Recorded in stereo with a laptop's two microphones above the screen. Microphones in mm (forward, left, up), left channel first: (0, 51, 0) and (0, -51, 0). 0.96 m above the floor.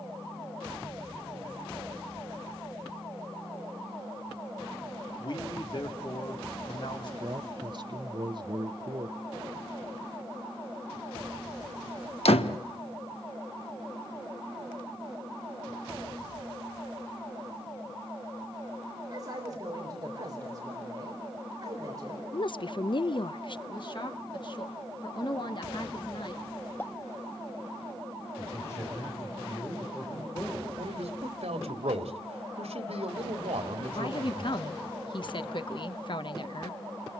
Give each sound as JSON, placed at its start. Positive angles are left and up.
{"t": 5.2, "sound": "a man speaking", "side_deg": 45, "distance_m": 2.0}
{"t": 7.2, "sound": "a man speaking", "side_deg": -45, "distance_m": 0.9}
{"t": 12.2, "sound": "a door slam", "side_deg": 75, "distance_m": 1.2}
{"t": 19.1, "sound": "a man speaking", "side_deg": -35, "distance_m": 4.0}
{"t": 22.3, "sound": "a woman speaking", "side_deg": 50, "distance_m": 0.5}
{"t": 23.7, "sound": "a woman speaking", "side_deg": 50, "distance_m": 1.8}
{"t": 26.8, "sound": "a pop", "side_deg": 20, "distance_m": 0.5}
{"t": 28.4, "sound": "a man speaking", "side_deg": 30, "distance_m": 5.0}
{"t": 30.8, "sound": "a man speaking", "side_deg": -80, "distance_m": 2.0}
{"t": 34.0, "sound": "a woman speaking", "side_deg": 50, "distance_m": 0.9}